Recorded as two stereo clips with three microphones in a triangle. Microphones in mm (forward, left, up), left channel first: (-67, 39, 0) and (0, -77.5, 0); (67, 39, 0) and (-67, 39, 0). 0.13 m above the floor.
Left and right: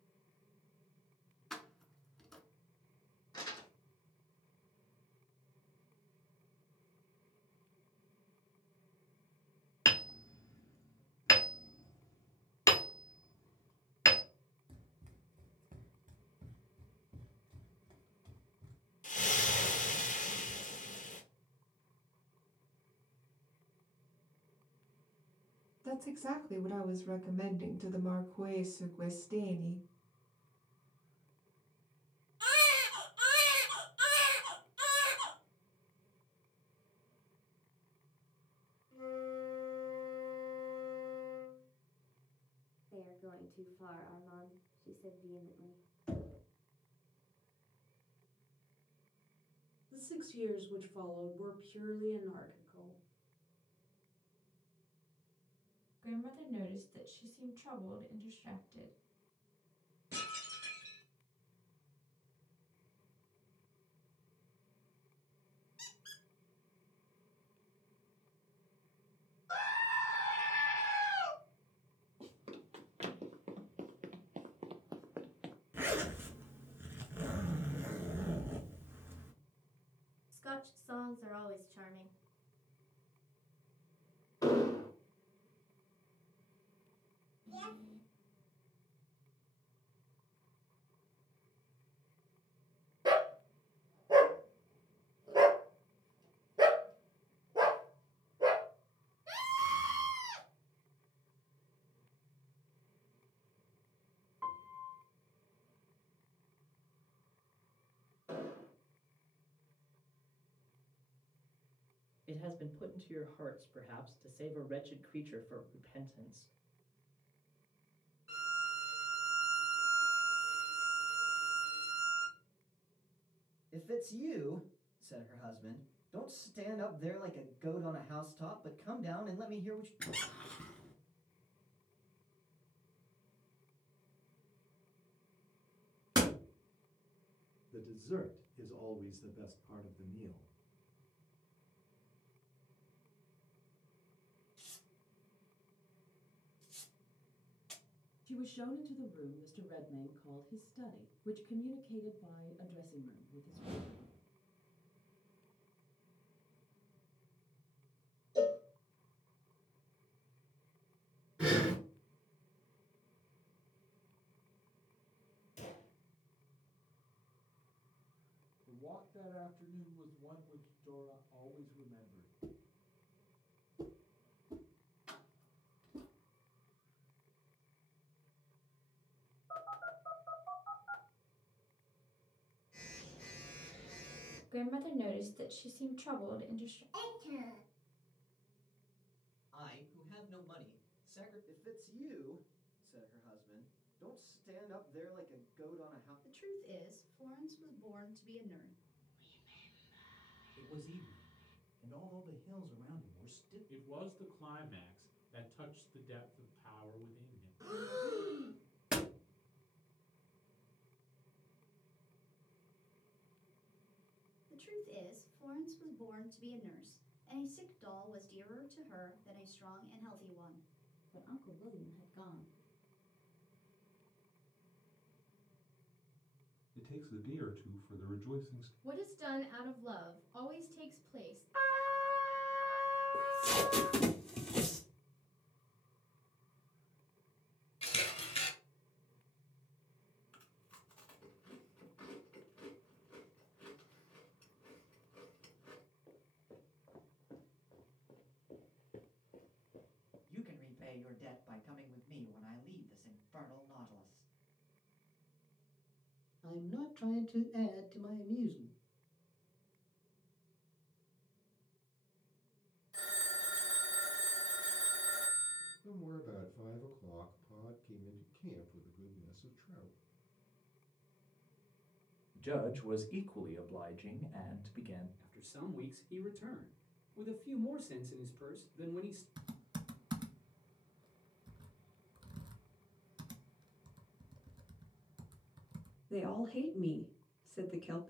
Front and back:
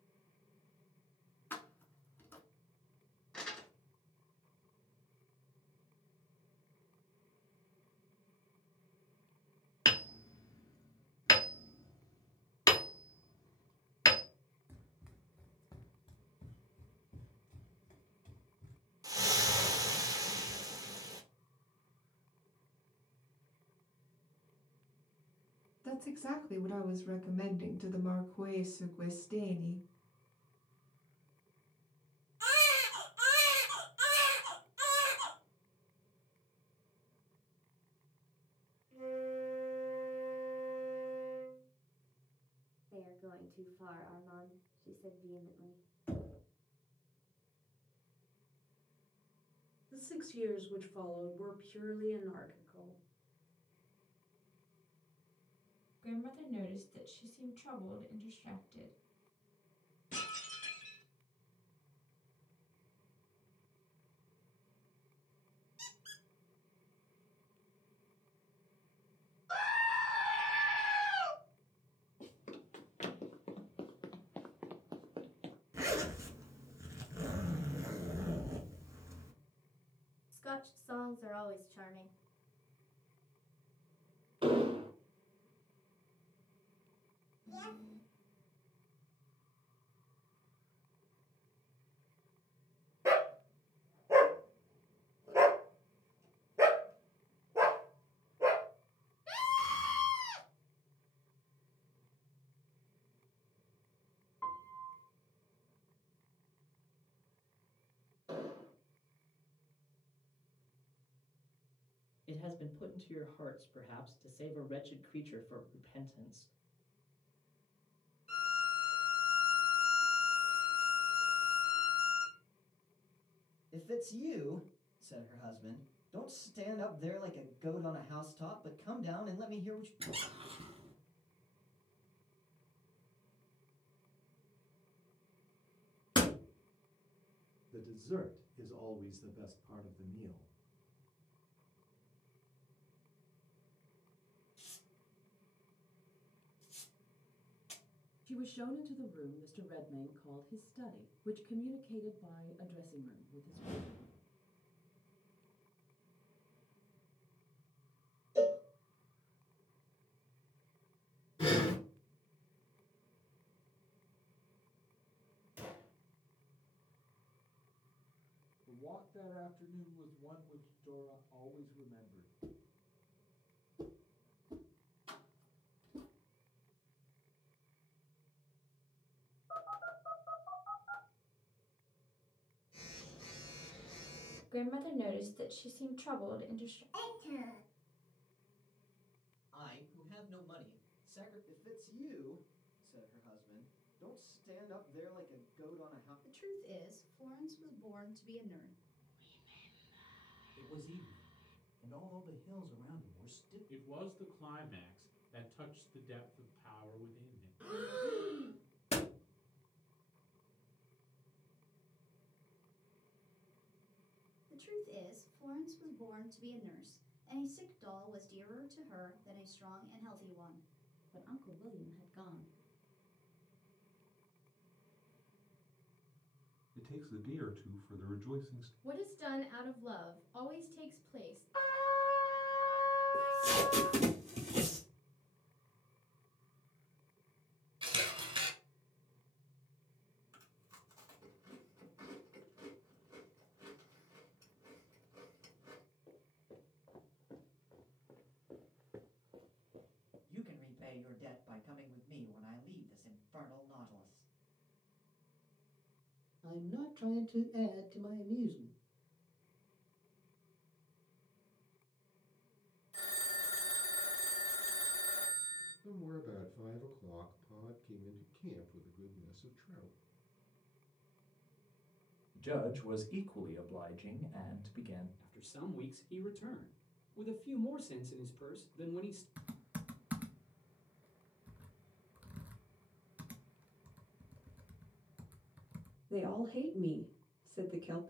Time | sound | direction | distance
1.5 | keys jangling | 35° left | 0.7 m
3.3 | crumpling | 80° left | 1.5 m
9.8 | hammering | 60° left | 0.7 m
14.7 | running footsteps | 110° right | 0.8 m
19.0 | a splash | 115° left | 0.6 m
25.8 | a woman speaking | 65° right | 1.3 m
32.4 | a baby crying | 115° right | 1.2 m
38.9 | a flute | 175° left | 1.0 m
42.9 | a woman speaking | 150° left | 1.2 m
46.1 | knocking | 50° left | 1.0 m
49.9 | a woman speaking | 80° right | 1.5 m
56.0 | a woman speaking | straight ahead | 2.5 m
60.1 | dishes clattering | 5° left | 2 m
65.8 | a squeak | 160° right | 1.8 m
69.5 | a scream | 80° left | 1.3 m
72.2 | running footsteps | 15° right | 1.7 m
75.7 | a zipper | 125° right | 0.7 m
80.3 | a woman speaking | 45° right | 1.1 m
84.4 | an explosion | 170° left | 0.8 m
87.5 | a child speaking | 55° right | 1.1 m
93.0 | a dog barking | 115° right | 0.8 m
99.3 | a scream | 75° right | 1.2 m
104.4 | a piano | 25° right | 0.5 m
108.3 | an explosion | 130° right | 1.0 m
112.3 | a man speaking | 15° left | 1.8 m
118.3 | a violin | straight ahead | 2 m
123.7 | a man speaking | 135° right | 2 m
130.0 | a squeak | 160° right | 0.8 m
136.2 | a door slam | 25° right | 1.4 m
137.7 | a man speaking | 165° left | 1.1 m
144.6 | tearing paper | 35° left | 1.6 m
148.3 | a woman speaking | 65° left | 1.8 m
153.5 | a whoosh | 20° right | 1.0 m
158.3 | a cowbell | 115° right | 1.3 m
161.4 | breathing | 20° left | 2 m
165.6 | a gunshot | 100° left | 0.7 m
168.7 | a man speaking | 30° right | 1.8 m
172.4 | a whoosh | 120° right | 0.7 m
175.1 | keys jangling | 140° right | 1.7 m
179.5 | a phone buzzing | 40° left | 1.6 m
184.5 | a woman speaking | 30° right | 1.9 m
186.9 | a child speaking | 55° right | 1.3 m
189.5 | a man speaking | 50° left | 1.9 m
191.5 | a man speaking | 5° left | 1.7 m
196.2 | a woman speaking | 40° left | 1.7 m
198.8 | whispering | 165° left | 1.5 m
200.6 | a man speaking | 25° right | 1.8 m
203.7 | a man speaking | 60° left | 1.2 m
207.6 | breathing | 110° right | 0.6 m
208.9 | a door slam | 20° left | 1.5 m
214.5 | a woman speaking | 175° right | 1.5 m
221.1 | a woman speaking | 95° left | 1.3 m
226.8 | a man speaking | 95° left | 1.5 m
228.8 | a woman speaking | 115° right | 1.4 m
231.5 | a trumpet | straight ahead | 1.1 m
233.1 | tape being pulled | 155° right | 1.5 m
237.8 | a camera shutter | 145° left | 0.9 m
240.3 | chewing | 175° right | 1.6 m
246.1 | footsteps | 45° left | 1.7 m
250.3 | a man speaking | 165° right | 1.7 m
256.4 | a man speaking | 160° right | 1.6 m
262.9 | a phone ringing | 5° right | 1.7 m
265.8 | a man speaking | 75° left | 1.4 m
272.4 | a man speaking | 45° left | 1.7 m
275.2 | a man speaking | 5° left | 2 m
279.4 | typing on a keyboard | 105° right | 0.5 m
286.1 | a woman speaking | 150° right | 1.6 m